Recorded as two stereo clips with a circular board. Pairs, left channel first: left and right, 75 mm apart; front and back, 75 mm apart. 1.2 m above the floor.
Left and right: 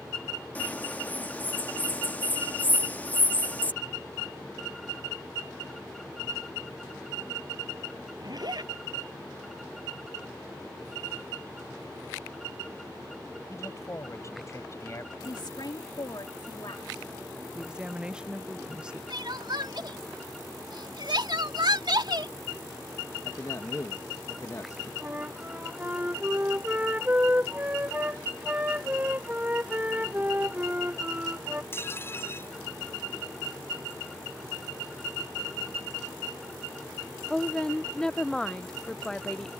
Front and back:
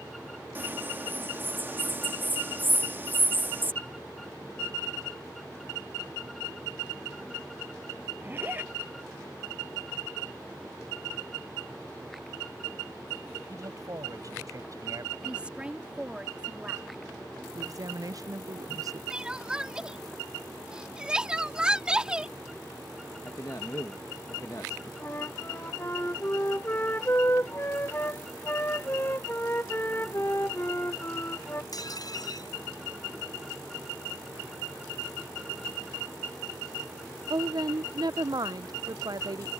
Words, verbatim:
Look forward to the trip to the airport. And spring forward and left. The examination of weaknesses. They don't love me! They don't love me! I could not move. I could not see. Oh then, never mind, replied Lady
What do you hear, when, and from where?
0.6 s a bird: 140° left
8.2 s a zipper: 120° right
13.5 s a man speaking: 140° left
15.2 s a woman speaking: 105° left
17.6 s a woman speaking: 165° right
19.1 s crying: 100° right
23.2 s a man speaking: 45° left
25.0 s a flute: 35° right
31.7 s dishes clattering: 30° left
37.3 s a woman speaking: 170° left